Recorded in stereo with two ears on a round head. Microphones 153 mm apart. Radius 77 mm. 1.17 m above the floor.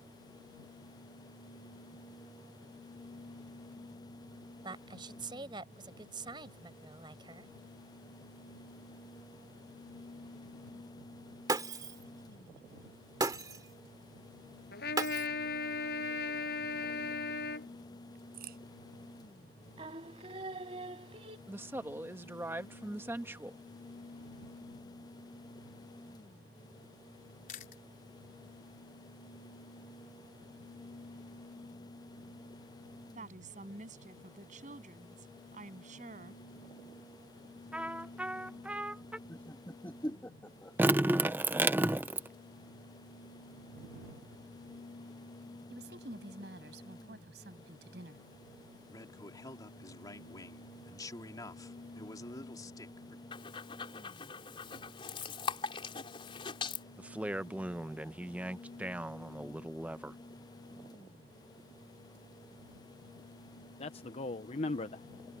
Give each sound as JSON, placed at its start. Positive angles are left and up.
{"t": 4.6, "sound": "a woman speaking", "side_deg": -30}
{"t": 11.5, "sound": "breaking glass", "side_deg": -25}
{"t": 14.7, "sound": "a trumpet", "side_deg": 65}
{"t": 18.3, "sound": "a crack", "side_deg": -60}
{"t": 19.8, "sound": "singing", "side_deg": -35}
{"t": 21.5, "sound": "a woman speaking", "side_deg": -15}
{"t": 27.5, "sound": "chewing", "side_deg": 50}
{"t": 33.1, "sound": "a woman speaking", "side_deg": -50}
{"t": 37.7, "sound": "a trumpet", "side_deg": -5}
{"t": 39.3, "sound": "laughter", "side_deg": 10}
{"t": 40.8, "sound": "dripping", "side_deg": -10}
{"t": 45.7, "sound": "a woman speaking", "side_deg": -75}
{"t": 48.9, "sound": "a man speaking", "side_deg": 20}
{"t": 53.3, "sound": "breathing", "side_deg": 35}
{"t": 57.0, "sound": "a man speaking", "side_deg": -10}
{"t": 63.8, "sound": "a man speaking", "side_deg": 40}